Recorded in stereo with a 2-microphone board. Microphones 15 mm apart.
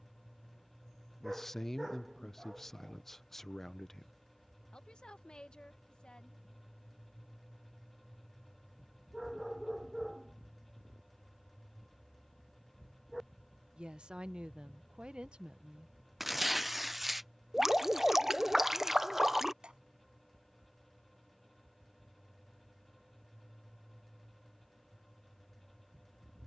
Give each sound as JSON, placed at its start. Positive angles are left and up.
{"t": 1.2, "sound": "a man speaking", "side_deg": 20}
{"t": 4.7, "sound": "a woman speaking", "side_deg": 65}
{"t": 13.8, "sound": "a woman speaking", "side_deg": -75}
{"t": 16.2, "sound": "tearing paper", "side_deg": -10}
{"t": 17.5, "sound": "dripping", "side_deg": -20}
{"t": 19.6, "sound": "dripping", "side_deg": -70}